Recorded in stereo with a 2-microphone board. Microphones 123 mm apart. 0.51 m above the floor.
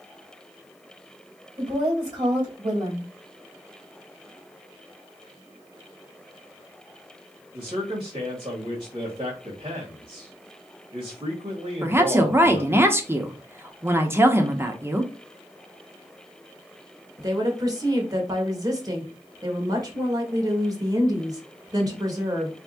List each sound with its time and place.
1.6 s a woman speaking: 35° right (ahead or behind), 2.5 m
7.5 s a man speaking: 35° right (ahead or behind), 1.8 m
11.8 s a woman speaking: 20° right (ahead or behind), 0.7 m
17.2 s a woman speaking: 30° right (ahead or behind), 1.4 m